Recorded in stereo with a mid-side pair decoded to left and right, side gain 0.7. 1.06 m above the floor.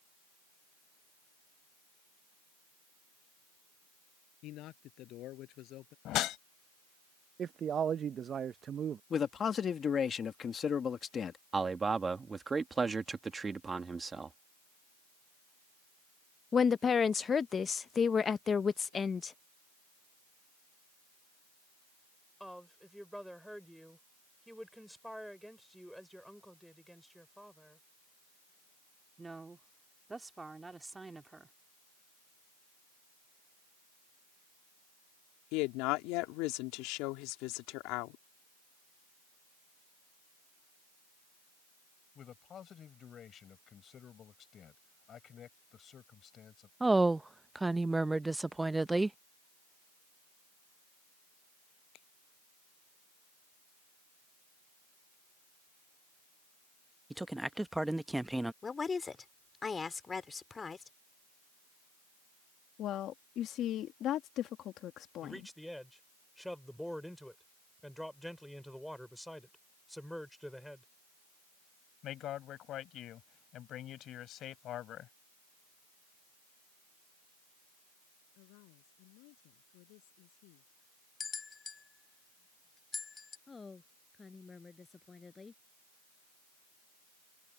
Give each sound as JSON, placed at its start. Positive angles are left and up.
{"t": 4.4, "sound": "a man speaking", "azimuth_deg": 55}
{"t": 6.0, "sound": "a whoosh", "azimuth_deg": 55}
{"t": 7.4, "sound": "a man speaking", "azimuth_deg": -35}
{"t": 9.1, "sound": "a man speaking", "azimuth_deg": 30}
{"t": 11.5, "sound": "a man speaking", "azimuth_deg": -20}
{"t": 16.5, "sound": "a woman speaking", "azimuth_deg": 25}
{"t": 22.4, "sound": "a woman speaking", "azimuth_deg": 0}
{"t": 29.2, "sound": "a woman speaking", "azimuth_deg": -15}
{"t": 35.5, "sound": "a woman speaking", "azimuth_deg": 70}
{"t": 42.1, "sound": "a man speaking", "azimuth_deg": 40}
{"t": 46.8, "sound": "a woman speaking", "azimuth_deg": -10}
{"t": 51.9, "sound": "a finger snap", "azimuth_deg": 60}
{"t": 57.1, "sound": "a man speaking", "azimuth_deg": -5}
{"t": 58.6, "sound": "a woman speaking", "azimuth_deg": 20}
{"t": 62.8, "sound": "a woman speaking", "azimuth_deg": 50}
{"t": 65.2, "sound": "a man speaking", "azimuth_deg": 0}
{"t": 72.0, "sound": "a man speaking", "azimuth_deg": 50}
{"t": 78.3, "sound": "a woman speaking", "azimuth_deg": 70}
{"t": 81.2, "sound": "a bell", "azimuth_deg": 25}
{"t": 83.5, "sound": "a woman speaking", "azimuth_deg": 20}